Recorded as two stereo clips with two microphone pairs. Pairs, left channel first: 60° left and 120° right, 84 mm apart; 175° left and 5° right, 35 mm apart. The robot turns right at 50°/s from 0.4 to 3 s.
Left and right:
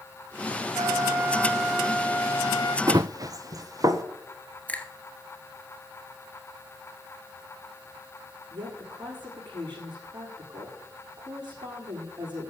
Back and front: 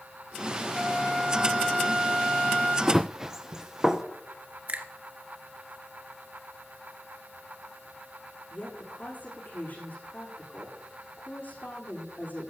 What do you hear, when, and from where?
0.8 s a flute: 80° right, 1.6 m; by 2.8 s 20° left, 1.6 m
2.9 s running footsteps: 90° right, 0.5 m; by 4.0 s 75° right, 2 m
4.7 s a finger snap: 10° right, 1.9 m
8.5 s a woman speaking: 145° right, 9 m